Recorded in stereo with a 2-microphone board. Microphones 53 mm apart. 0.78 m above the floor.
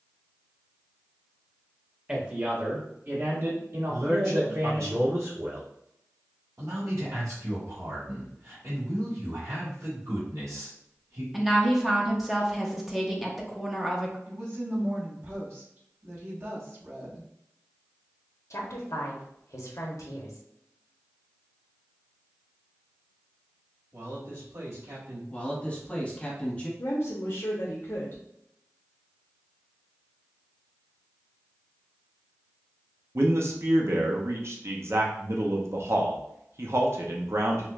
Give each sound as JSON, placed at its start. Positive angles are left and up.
{"t": 2.1, "sound": "a man speaking", "side_deg": -15, "distance_m": 1.2}
{"t": 3.9, "sound": "a man speaking", "side_deg": -45, "distance_m": 2.0}
{"t": 6.6, "sound": "a man speaking", "side_deg": -70, "distance_m": 2.0}
{"t": 11.3, "sound": "a woman speaking", "side_deg": -5, "distance_m": 0.7}
{"t": 14.3, "sound": "a woman speaking", "side_deg": -45, "distance_m": 1.5}
{"t": 18.5, "sound": "a woman speaking", "side_deg": 70, "distance_m": 1.1}
{"t": 23.9, "sound": "a man speaking", "side_deg": -55, "distance_m": 1.8}
{"t": 25.3, "sound": "a man speaking", "side_deg": 20, "distance_m": 1.3}
{"t": 26.8, "sound": "a woman speaking", "side_deg": 60, "distance_m": 0.9}
{"t": 33.1, "sound": "a man speaking", "side_deg": -55, "distance_m": 0.7}